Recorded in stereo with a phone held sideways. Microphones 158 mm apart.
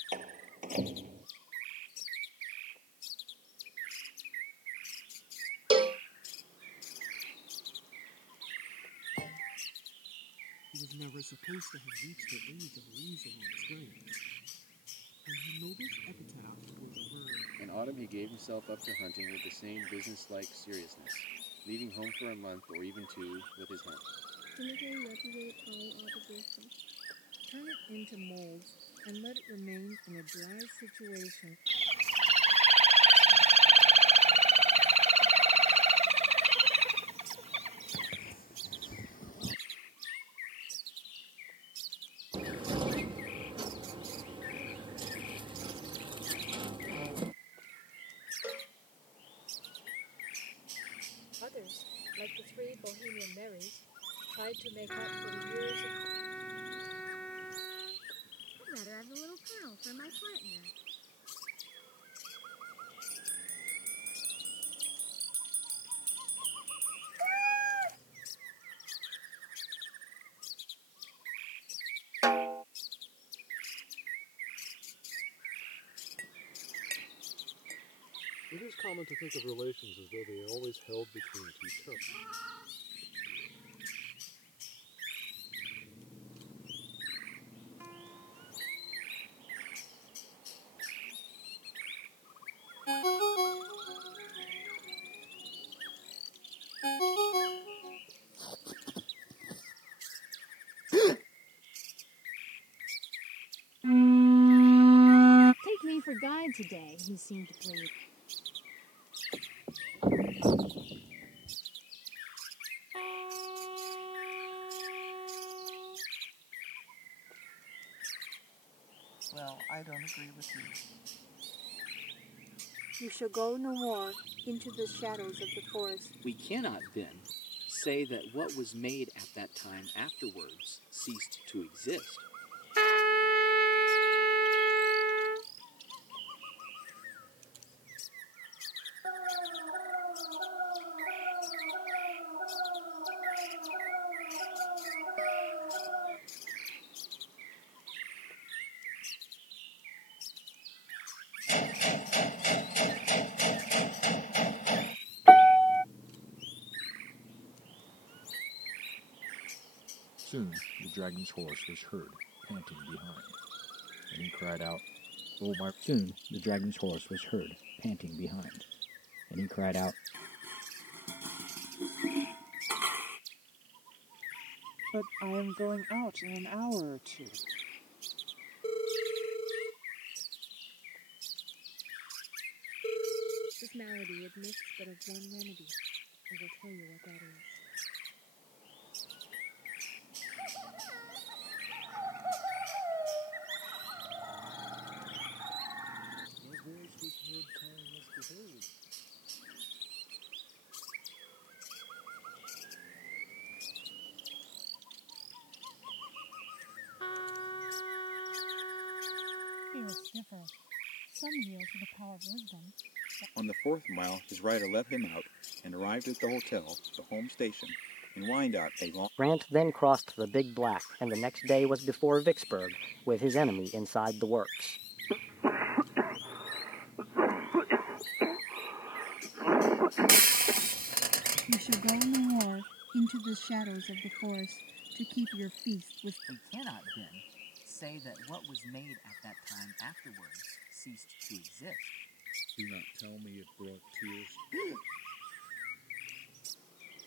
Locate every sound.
0.1 s a door slam: 55° right (ahead or behind)
5.7 s a cowbell: 35° right (ahead or behind)
9.2 s a thud: 60° left (ahead or behind)
10.7 s a woman speaking: 85° right
17.6 s a man speaking: 70° right (ahead or behind)
24.6 s a woman speaking: 85° right
27.5 s a woman speaking: 65° right (ahead or behind)
31.7 s a bird: 45° right (ahead or behind)
37.9 s footsteps: 75° left (ahead or behind); by 39.6 s 55° left (ahead or behind)
42.3 s a cupboard door: 30° right (ahead or behind)
48.4 s a cowbell: 15° right (ahead or behind)
51.4 s a woman speaking: 80° right
54.9 s a trumpet: 5° left (ahead or behind)
58.6 s a woman speaking: 20° left (ahead or behind)
63.1 s a bell: 80° right
67.2 s a cat meowing: 65° right (ahead or behind)
72.2 s a snare drum: 20° right (ahead or behind)
76.2 s a clink: 85° right
78.5 s a man speaking: 35° left (ahead or behind)
82.1 s a cat meowing: 5° right (ahead or behind)
87.8 s a guitar: 15° right (ahead or behind)
92.9 s a ringtone: 80° left
98.1 s tape being pulled: 30° left (ahead or behind)
100.9 s a gasp: 25° left (ahead or behind)
103.8 s a flute: 40° right (ahead or behind)
105.6 s a woman speaking: 50° left (ahead or behind)
109.3 s a thud: 40° right (ahead or behind)
112.9 s a trumpet: 40° right (ahead or behind)
119.3 s a woman speaking: 20° left (ahead or behind)
123.0 s a woman speaking: 15° right (ahead or behind)
126.2 s a man speaking: 60° left (ahead or behind)
132.8 s a trumpet: 85° right
139.0 s an alarm: 80° right
145.2 s a guitar: 55° right (ahead or behind)
151.5 s a gunshot: 60° left (ahead or behind)
155.3 s a piano: 5° left (ahead or behind)
160.3 s a man speaking: 30° right (ahead or behind)
165.8 s a man speaking: 55° left (ahead or behind)
170.1 s dishes clattering: 15° right (ahead or behind)
174.9 s a woman speaking: 50° right (ahead or behind)
178.6 s a phone ringing: 40° left (ahead or behind)
183.6 s a woman speaking: 75° right (ahead or behind)
190.4 s laughter: 20° right (ahead or behind)
196.4 s a man speaking: 55° right (ahead or behind)
207.0 s a trumpet: 35° left (ahead or behind)
209.7 s a woman speaking: 50° right (ahead or behind)
213.4 s a man speaking: 65° left (ahead or behind)
219.2 s a man speaking: 5° right (ahead or behind)
225.1 s a cough: 20° right (ahead or behind)
230.1 s frying: 70° right (ahead or behind)
231.5 s a woman speaking: 85° right
236.3 s a man speaking: 15° left (ahead or behind)
242.6 s a man speaking: 75° right (ahead or behind)
244.5 s a gasp: 15° right (ahead or behind)